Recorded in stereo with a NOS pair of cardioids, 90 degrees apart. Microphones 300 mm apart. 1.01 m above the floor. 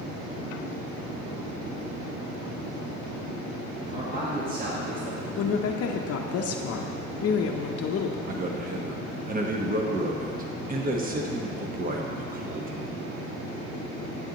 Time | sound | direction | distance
3.9 | a man speaking | 30° right | 1.4 m
5.4 | a woman speaking | 55° left | 0.7 m
8.3 | a man speaking | 30° right | 1.2 m